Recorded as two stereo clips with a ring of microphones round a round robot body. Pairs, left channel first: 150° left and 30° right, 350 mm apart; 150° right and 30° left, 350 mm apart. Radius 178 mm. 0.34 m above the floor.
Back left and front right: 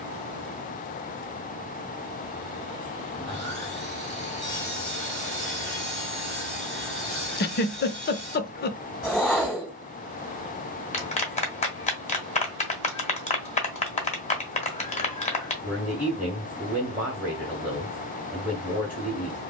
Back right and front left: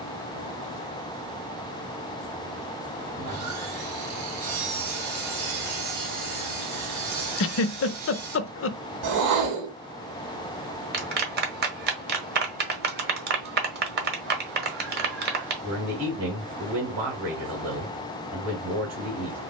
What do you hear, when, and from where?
3.2 s sawing: 60° left, 3.5 m
7.4 s a giggle: 165° right, 0.5 m
9.0 s a whoosh: 60° left, 3 m
10.9 s a clap: 85° left, 1.3 m
15.6 s a man speaking: 55° left, 2 m